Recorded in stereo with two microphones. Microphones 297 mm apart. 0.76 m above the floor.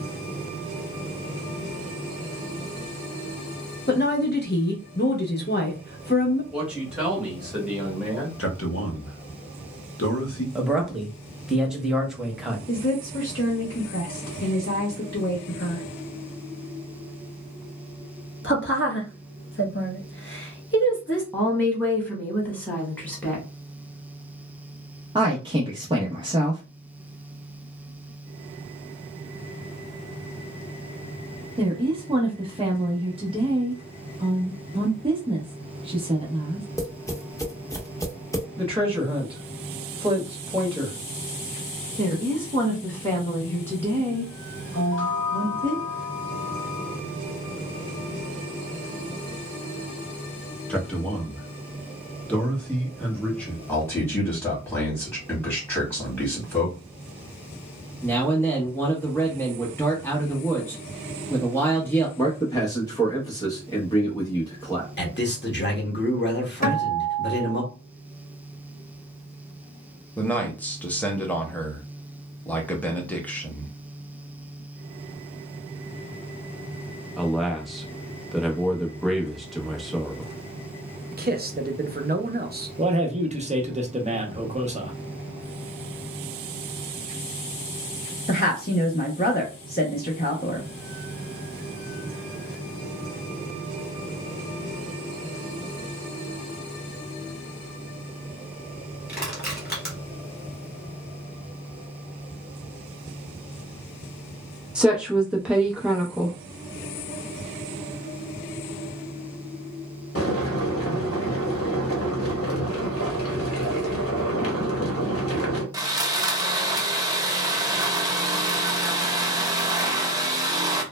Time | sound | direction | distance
3.9 | a woman speaking | 35° left (ahead or behind) | 0.8 m
6.5 | a man speaking | 5° right (ahead or behind) | 1.0 m
8.4 | a man speaking | 50° left (ahead or behind) | 0.7 m
10.6 | a man speaking | centre (ahead or behind) | 0.7 m
12.7 | a woman speaking | 45° left (ahead or behind) | 0.7 m
18.4 | a woman speaking | 40° left (ahead or behind) | 1.1 m
21.3 | a woman speaking | 5° left (ahead or behind) | 1.1 m
25.1 | a man speaking | 15° right (ahead or behind) | 0.6 m
31.6 | a woman speaking | 20° right (ahead or behind) | 0.6 m
36.8 | tapping | 10° left (ahead or behind) | 0.6 m
38.6 | a woman speaking | 20° right (ahead or behind) | 1.4 m
42.0 | a woman speaking | 10° left (ahead or behind) | 1.2 m
44.8 | a chime | 45° left (ahead or behind) | 0.8 m
50.7 | a man speaking | 5° left (ahead or behind) | 1.1 m
53.7 | a man speaking | 5° left (ahead or behind) | 1.3 m
58.0 | a man speaking | 10° left (ahead or behind) | 0.8 m
62.2 | a man speaking | 15° left (ahead or behind) | 0.7 m
65.0 | a man speaking | 35° left (ahead or behind) | 0.8 m
66.6 | a guitar | 30° left (ahead or behind) | 1.2 m
70.2 | a man speaking | 5° left (ahead or behind) | 0.7 m
77.2 | a man speaking | centre (ahead or behind) | 0.5 m
81.1 | a man speaking | 35° right (ahead or behind) | 0.5 m
82.8 | a man speaking | 25° right (ahead or behind) | 0.7 m
88.3 | a woman speaking | 35° left (ahead or behind) | 0.5 m
99.1 | crushing | 35° left (ahead or behind) | 1.4 m
104.8 | a woman speaking | 5° right (ahead or behind) | 0.5 m
110.2 | boiling | 50° left (ahead or behind) | 0.9 m
115.7 | sawing | 10° right (ahead or behind) | 0.5 m